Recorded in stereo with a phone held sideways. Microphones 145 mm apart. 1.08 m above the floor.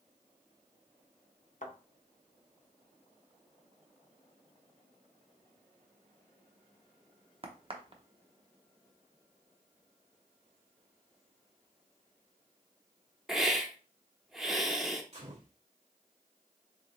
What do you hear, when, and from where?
1.6 s a thud: 60° left (ahead or behind), 0.8 m
7.4 s a crack: 40° right (ahead or behind), 0.6 m
13.3 s a hiss: centre (ahead or behind), 0.6 m
15.1 s a gunshot: 45° right (ahead or behind), 1.5 m